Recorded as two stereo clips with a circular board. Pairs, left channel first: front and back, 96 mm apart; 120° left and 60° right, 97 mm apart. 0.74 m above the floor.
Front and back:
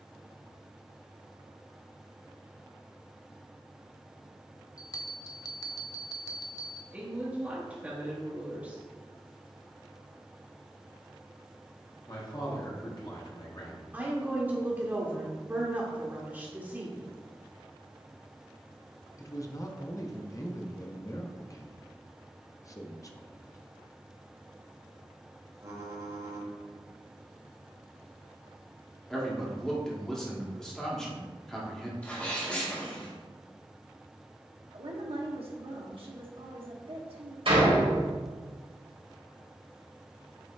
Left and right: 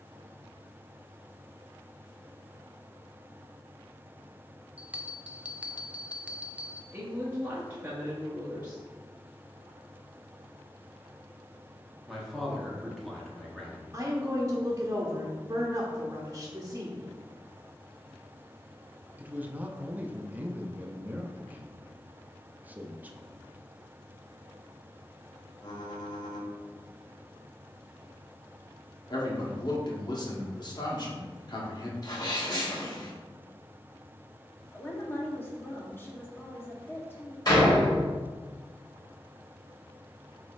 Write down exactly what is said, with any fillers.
In what feminine words? My father replied to my grandmother. I am going to look it over and burn up the rubbish this evening. It was not only from England but America came, said Miss Crawford. Everybody looked and listened with astonishment, comprehending. When the money was thrown, she was always a bit too.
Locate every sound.
4.8 s a bell: 10° left, 0.6 m
6.9 s a woman speaking: 115° right, 1.1 m
12.1 s a man speaking: 30° left, 1.5 m
13.9 s a woman speaking: 115° right, 1.1 m
19.2 s a man speaking: straight ahead, 0.7 m
25.6 s typing on a keyboard: 140° left, 1.1 m
29.1 s a man speaking: 85° left, 1.7 m
32.0 s a sneeze: 75° left, 1.2 m
34.7 s a woman speaking: 175° right, 1.0 m
37.5 s a door slam: 165° left, 2.5 m